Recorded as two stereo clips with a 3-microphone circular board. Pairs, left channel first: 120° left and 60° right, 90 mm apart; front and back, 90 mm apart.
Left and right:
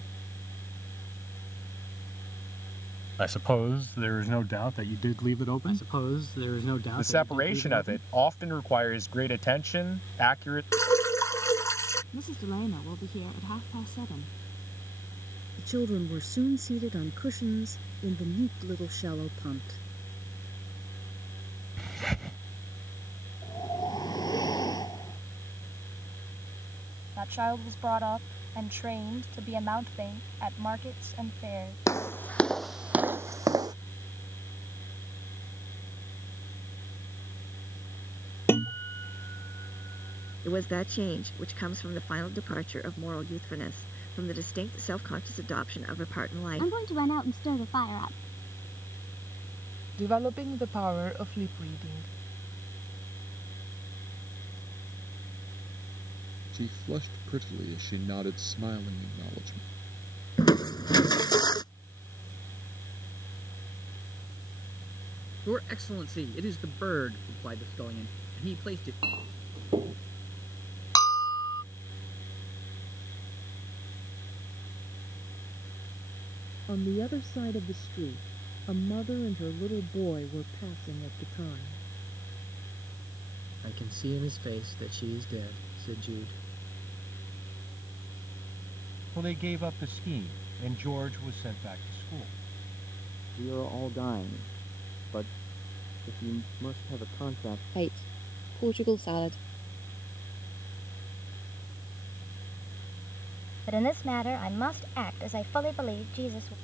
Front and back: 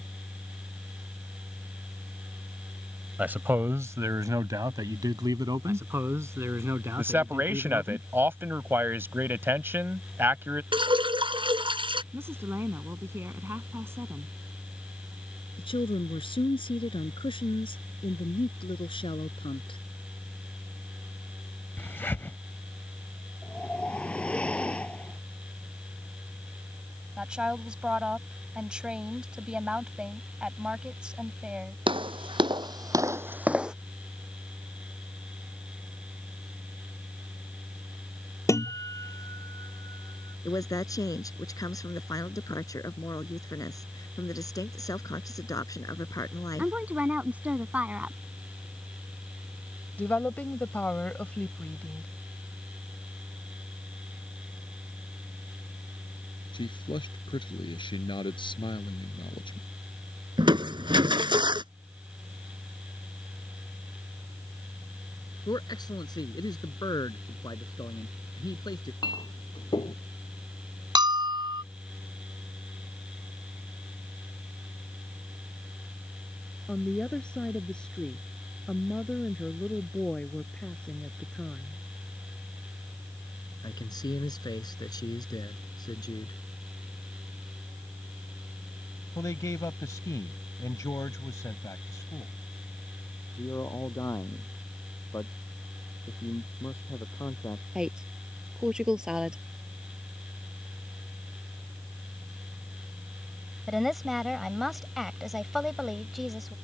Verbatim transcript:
I suppose there is no doubt that you did leave it open. I suppose there is no doubt. The separation of it often requires great attention, accurate. Missus Delano will be here at half past seven. The children were soon seated on cushions in the neat little shallow punt. That child was brought up and trained to be a mountebank at markets and fairs. It was that change which comes from the final departure of moral youthfulness, from the distinct self-conscious adoption of a part in life. I'm going to run out and stir the fire up. Developing the power of lip reading. She flushed prettily as she nodded smiling acknowledgement. Your Excellency, it is the bird, replied the scullion, and he placed it... On the other side of the street, a mother and her little boy were passing at the time. I can see in his face that she is dead, said Jude. Well, they gave up the scheme, and George was sent back to school. We are all dying, but if you must have a contract... Eight. Portugal salad. But in this matter, I must act as I fully believe Jesus will.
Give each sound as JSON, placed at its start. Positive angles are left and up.
{"t": 3.2, "sound": "a man speaking", "azimuth_deg": -150}
{"t": 5.7, "sound": "a man speaking", "azimuth_deg": 125}
{"t": 7.0, "sound": "a man speaking", "azimuth_deg": 140}
{"t": 10.7, "sound": "dripping", "azimuth_deg": 175}
{"t": 12.1, "sound": "a woman speaking", "azimuth_deg": 120}
{"t": 15.6, "sound": "a woman speaking", "azimuth_deg": -10}
{"t": 21.8, "sound": "a crack", "azimuth_deg": 35}
{"t": 23.4, "sound": "a whoosh", "azimuth_deg": 75}
{"t": 27.2, "sound": "a woman speaking", "azimuth_deg": -105}
{"t": 31.9, "sound": "footsteps", "azimuth_deg": 175}
{"t": 38.5, "sound": "a guitar", "azimuth_deg": 55}
{"t": 40.5, "sound": "a woman speaking", "azimuth_deg": 45}
{"t": 46.6, "sound": "a woman speaking", "azimuth_deg": 110}
{"t": 50.0, "sound": "a woman speaking", "azimuth_deg": -30}
{"t": 56.5, "sound": "a man speaking", "azimuth_deg": -25}
{"t": 60.4, "sound": "crushing", "azimuth_deg": 155}
{"t": 65.5, "sound": "a man speaking", "azimuth_deg": 35}
{"t": 69.0, "sound": "a clink", "azimuth_deg": -35}
{"t": 71.0, "sound": "a bell", "azimuth_deg": 155}
{"t": 76.7, "sound": "a woman speaking", "azimuth_deg": 80}
{"t": 83.6, "sound": "a man speaking", "azimuth_deg": -35}
{"t": 89.2, "sound": "a man speaking", "azimuth_deg": -5}
{"t": 93.4, "sound": "a man speaking", "azimuth_deg": 60}
{"t": 97.8, "sound": "a woman speaking", "azimuth_deg": 100}
{"t": 103.7, "sound": "a woman speaking", "azimuth_deg": 95}